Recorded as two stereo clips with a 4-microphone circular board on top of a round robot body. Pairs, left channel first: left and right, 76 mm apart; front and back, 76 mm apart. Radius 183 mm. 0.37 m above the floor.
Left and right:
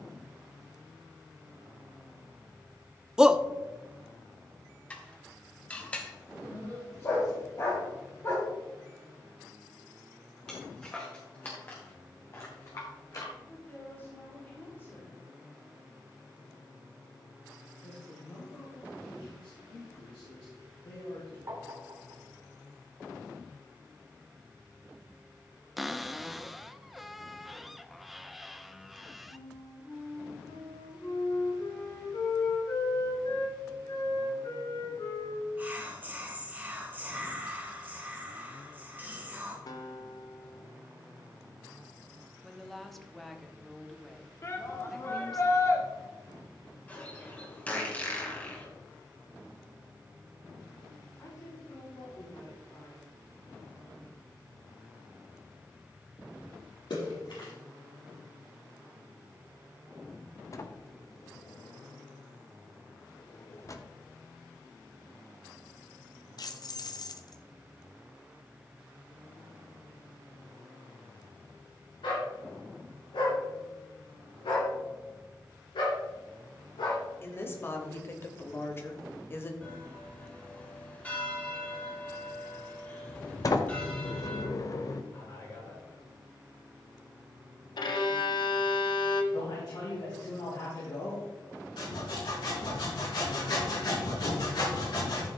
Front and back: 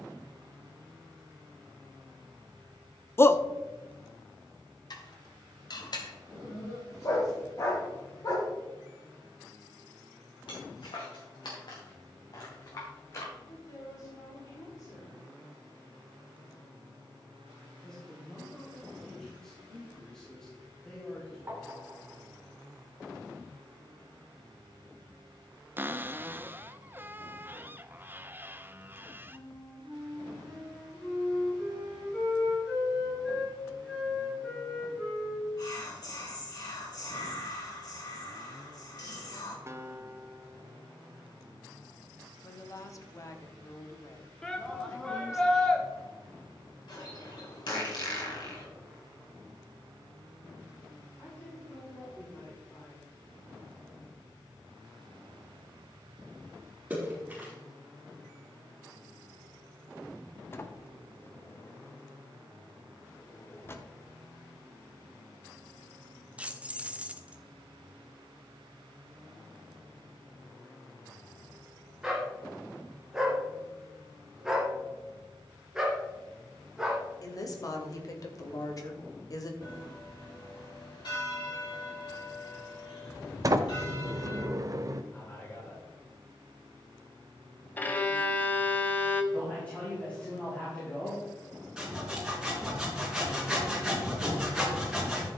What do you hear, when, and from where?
3.2 s a shout: 15° right, 0.9 m
4.9 s dishes clattering: 15° left, 1.8 m
6.3 s a dog barking: 40° left, 4 m
10.5 s footsteps: 10° left, 4 m; by 13.3 s 50° left, 3.5 m
13.5 s a woman speaking: 30° left, 3.5 m
17.8 s a man speaking: 80° left, 3 m
21.5 s tapping: 130° right, 2.5 m
25.8 s a cupboard door: 175° right, 0.8 m
29.3 s a flute: 80° left, 5.5 m
35.6 s whispering: 25° right, 3.5 m
39.7 s a guitar: 125° left, 1.0 m
42.4 s a woman speaking: 5° left, 1.7 m
44.4 s a shout: 75° left, 1.7 m
46.9 s a bird: 20° left, 4.5 m
51.2 s a woman speaking: 50° left, 5.5 m
56.9 s a splash: 110° left, 4 m
60.5 s a sliding door: 50° left, 1.2 m
66.4 s keys jangling: 105° left, 1.0 m
72.0 s a dog barking: 95° left, 3 m
77.2 s a woman speaking: 35° left, 2 m
79.6 s a bell: 20° left, 4.5 m
83.4 s a sliding door: 135° left, 0.7 m
85.1 s a man speaking: 60° left, 5.5 m
87.8 s a violin: 65° left, 1.0 m
89.3 s a man speaking: 70° left, 5 m
91.8 s sawing: 100° left, 4.5 m